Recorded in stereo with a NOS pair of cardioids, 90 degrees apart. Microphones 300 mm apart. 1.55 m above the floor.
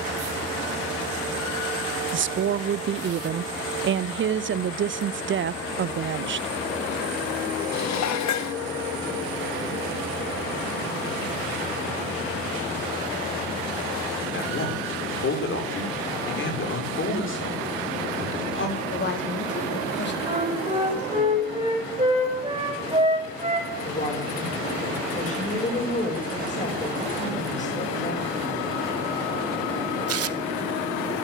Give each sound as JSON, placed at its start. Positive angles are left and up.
{"t": 2.1, "sound": "a woman speaking", "azimuth_deg": -40, "distance_m": 0.6}
{"t": 7.7, "sound": "dishes clattering", "azimuth_deg": 65, "distance_m": 1.7}
{"t": 14.3, "sound": "a man speaking", "azimuth_deg": 40, "distance_m": 6.0}
{"t": 18.9, "sound": "a woman speaking", "azimuth_deg": 35, "distance_m": 4.0}
{"t": 20.2, "sound": "a flute", "azimuth_deg": -20, "distance_m": 8.0}
{"t": 23.8, "sound": "a woman speaking", "azimuth_deg": 30, "distance_m": 8.0}
{"t": 30.1, "sound": "tearing paper", "azimuth_deg": -50, "distance_m": 0.9}